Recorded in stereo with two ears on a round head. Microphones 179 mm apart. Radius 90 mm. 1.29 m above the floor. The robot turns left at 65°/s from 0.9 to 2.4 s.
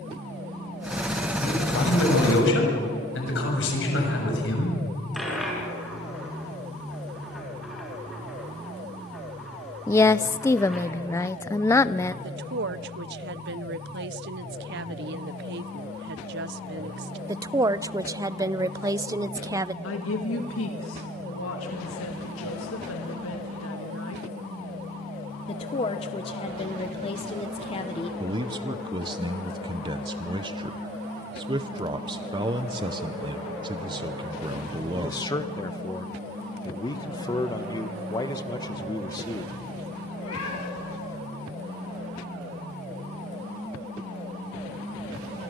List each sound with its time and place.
1.4 s a man speaking: 135° left, 7 m; by 4.8 s 70° left, 7 m
5.1 s a dropped coin: centre (ahead or behind), 5 m
9.9 s a woman speaking: 15° left (ahead or behind), 0.6 m
12.2 s a woman speaking: 60° right (ahead or behind), 0.8 m
17.3 s a woman speaking: 15° right (ahead or behind), 0.5 m
19.8 s a woman speaking: 80° left, 2 m
25.5 s a woman speaking: 30° left (ahead or behind), 1.0 m
28.2 s a man speaking: 25° right (ahead or behind), 0.7 m
34.9 s a man speaking: 20° left (ahead or behind), 1.2 m
40.2 s a cat meowing: 85° left, 7 m